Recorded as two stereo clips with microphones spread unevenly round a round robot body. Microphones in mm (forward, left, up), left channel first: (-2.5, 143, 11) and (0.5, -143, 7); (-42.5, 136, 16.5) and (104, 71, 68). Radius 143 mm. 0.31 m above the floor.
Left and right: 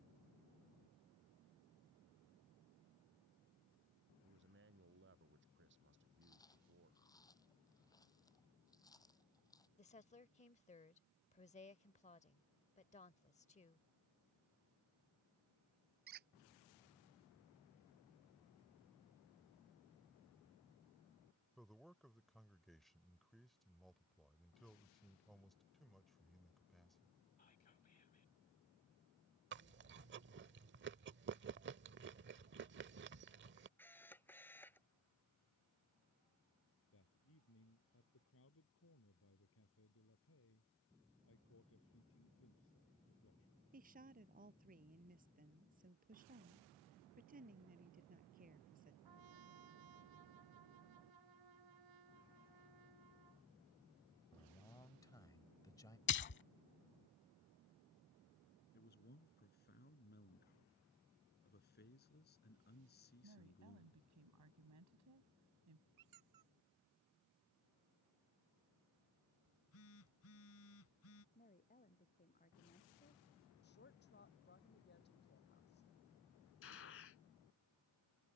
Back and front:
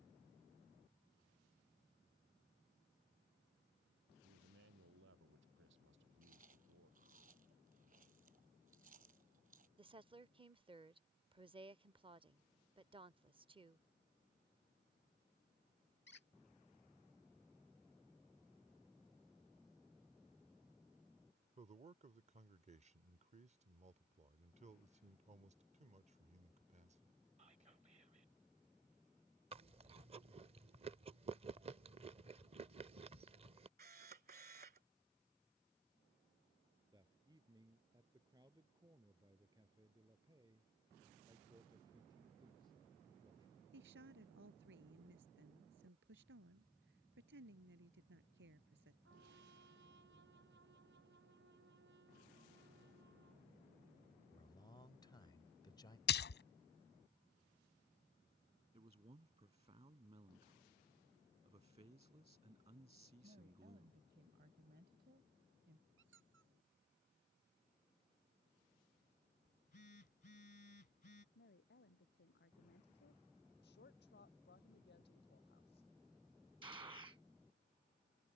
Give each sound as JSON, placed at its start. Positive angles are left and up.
{"t": 4.2, "sound": "a man speaking", "azimuth_deg": -35}
{"t": 6.2, "sound": "chewing", "azimuth_deg": 10}
{"t": 9.8, "sound": "a woman speaking", "azimuth_deg": 45}
{"t": 16.1, "sound": "a squeak", "azimuth_deg": -150}
{"t": 21.6, "sound": "a man speaking", "azimuth_deg": 0}
{"t": 27.4, "sound": "whispering", "azimuth_deg": 35}
{"t": 29.5, "sound": "chewing", "azimuth_deg": -85}
{"t": 33.8, "sound": "a camera shutter", "azimuth_deg": 5}
{"t": 36.9, "sound": "a man speaking", "azimuth_deg": 40}
{"t": 43.7, "sound": "a woman speaking", "azimuth_deg": -25}
{"t": 49.0, "sound": "a trumpet", "azimuth_deg": -75}
{"t": 54.3, "sound": "a man speaking", "azimuth_deg": 165}
{"t": 56.1, "sound": "a splash", "azimuth_deg": 145}
{"t": 58.7, "sound": "a man speaking", "azimuth_deg": 35}
{"t": 63.2, "sound": "a woman speaking", "azimuth_deg": -70}
{"t": 66.0, "sound": "a squeak", "azimuth_deg": -65}
{"t": 69.5, "sound": "a phone buzzing", "azimuth_deg": 130}
{"t": 71.3, "sound": "a woman speaking", "azimuth_deg": 155}
{"t": 73.6, "sound": "a woman speaking", "azimuth_deg": 150}
{"t": 76.6, "sound": "a gunshot", "azimuth_deg": 40}